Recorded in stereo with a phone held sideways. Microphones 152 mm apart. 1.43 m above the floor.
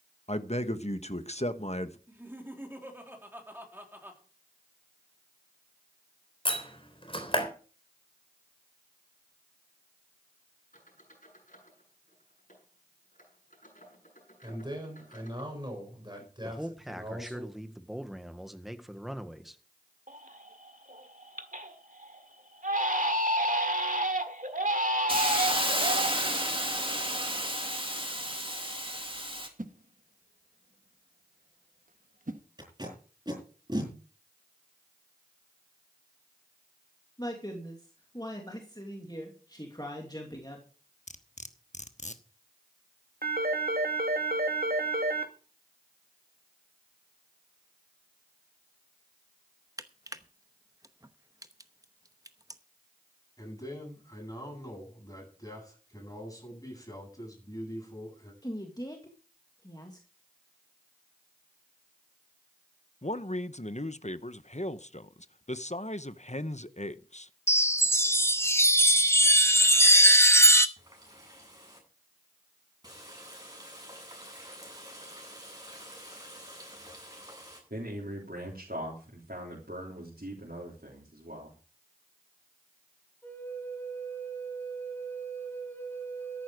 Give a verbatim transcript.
I beg of you to accept my adv- And then I now know that The whole death can pack are sure to also leave the bolder animals and make for the runaways. My goodness, why am I sitting here? She cried, jumping up. and then I now know that death can also be felt as beautiful and Can you dig? He asked. One reads in the newspapers of hailstones the size of hens' eggs. Then Avery branched off and found that Bern was deep in other things as well.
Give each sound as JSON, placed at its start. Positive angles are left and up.
{"t": 0.3, "sound": "a man speaking", "side_deg": 45, "distance_m": 1.2}
{"t": 2.1, "sound": "laughter", "side_deg": -15, "distance_m": 4.0}
{"t": 6.5, "sound": "a door slam", "side_deg": 35, "distance_m": 3.5}
{"t": 10.7, "sound": "a squeak", "side_deg": 60, "distance_m": 6.5}
{"t": 14.4, "sound": "a man speaking", "side_deg": -30, "distance_m": 6.0}
{"t": 16.4, "sound": "a man speaking", "side_deg": 0, "distance_m": 1.5}
{"t": 20.1, "sound": "a baby crying", "side_deg": -60, "distance_m": 1.7}
{"t": 25.1, "sound": "a hiss", "side_deg": -35, "distance_m": 2.5}
{"t": 29.6, "sound": "a whoosh", "side_deg": -60, "distance_m": 1.1}
{"t": 32.6, "sound": "tape being pulled", "side_deg": -30, "distance_m": 10.0}
{"t": 37.2, "sound": "a man speaking", "side_deg": 25, "distance_m": 2.5}
{"t": 41.1, "sound": "cutlery clinking", "side_deg": 50, "distance_m": 1.1}
{"t": 43.2, "sound": "a phone ringing", "side_deg": -75, "distance_m": 1.9}
{"t": 49.8, "sound": "crushing", "side_deg": -25, "distance_m": 0.9}
{"t": 53.4, "sound": "a man speaking", "side_deg": 25, "distance_m": 9.5}
{"t": 58.4, "sound": "a woman speaking", "side_deg": 25, "distance_m": 1.7}
{"t": 63.0, "sound": "a man speaking", "side_deg": 50, "distance_m": 0.8}
{"t": 67.5, "sound": "a chime", "side_deg": 15, "distance_m": 0.9}
{"t": 70.8, "sound": "a running tap", "side_deg": -25, "distance_m": 8.5}
{"t": 77.7, "sound": "a man speaking", "side_deg": -90, "distance_m": 3.5}
{"t": 83.2, "sound": "a flute", "side_deg": 15, "distance_m": 3.5}